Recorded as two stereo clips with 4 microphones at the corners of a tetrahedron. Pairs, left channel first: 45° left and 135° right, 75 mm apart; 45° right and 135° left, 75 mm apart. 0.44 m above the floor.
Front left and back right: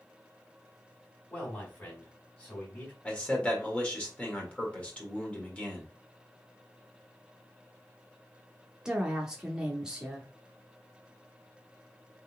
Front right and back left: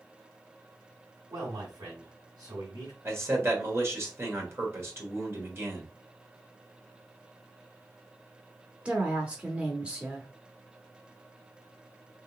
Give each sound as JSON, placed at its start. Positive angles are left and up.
{"t": 1.3, "sound": "a man speaking", "azimuth_deg": 105, "distance_m": 2.5}
{"t": 3.0, "sound": "a man speaking", "azimuth_deg": 110, "distance_m": 1.8}
{"t": 8.8, "sound": "a woman speaking", "azimuth_deg": 165, "distance_m": 0.9}